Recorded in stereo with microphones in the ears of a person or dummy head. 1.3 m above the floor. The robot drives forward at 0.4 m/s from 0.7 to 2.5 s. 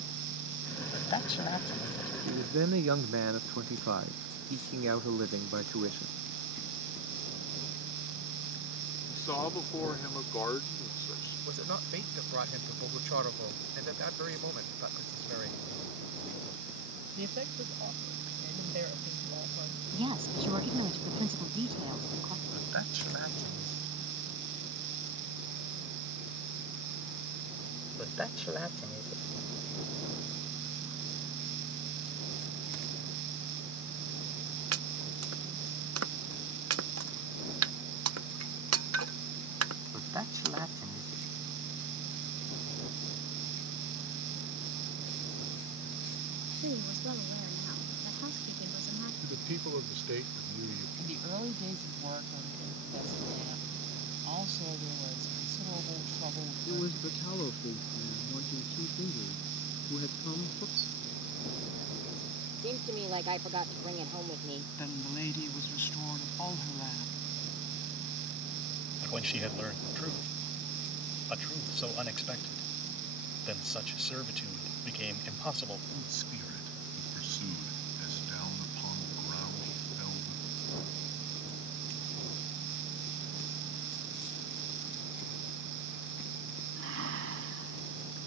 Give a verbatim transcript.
He was then a young man of twenty-five, eking out a living by tuition. He saw before him a garden of such... Was it not fate that brought him to Bogucharovo, and at that very moment, thought Princess Mary? The effect was awful and embarrassing to all parties. Yes, but you are ignorant of the principal details of the crime. But that's shenanigans. But that's shenanigans. That's Latin, is it? He was well aware now that housekeeping was a matter. To the people of the state that knew you. In the early days of work on the incandescent lamp, also there was considerable trouble. It was the tallow face man wanting two fingers, who had come. Seems to me like I forgot to bring it home with me. Then the lady was restored of all her land. When she had learned the truth, a truth so unexpected, then such servitude became impossible. In spirit he pursued, as down upon the ground he fell with...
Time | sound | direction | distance
0.9 | a man speaking | 25° left (ahead or behind) | ?
2.2 | a man speaking | 85° right | ?
9.1 | a man speaking | 20° left (ahead or behind) | ?
11.4 | a man speaking | 65° right (ahead or behind) | ?
17.2 | a man speaking | 50° right (ahead or behind) | ?
19.9 | a woman speaking | 25° right (ahead or behind) | ?
22.5 | a man speaking | 80° right | ?
28.0 | a man speaking | centre (ahead or behind) | ?
34.7 | chopping | 70° right (ahead or behind) | ?
39.9 | a man speaking | 15° right (ahead or behind) | ?
46.6 | a woman speaking | 75° right (ahead or behind) | ?
49.2 | a man speaking | 70° right (ahead or behind) | ?
51.0 | a woman speaking | 40° right (ahead or behind) | ?
56.7 | a man speaking | 30° left (ahead or behind) | ?
60.8 | a squeak | 60° right (ahead or behind) | ?
62.6 | a woman speaking | 30° right (ahead or behind) | ?
64.8 | a woman speaking | 10° left (ahead or behind) | ?
69.0 | a man speaking | 5° right (ahead or behind) | ?
75.9 | a man speaking | 85° right | ?
86.8 | a whoosh | 70° right (ahead or behind) | ?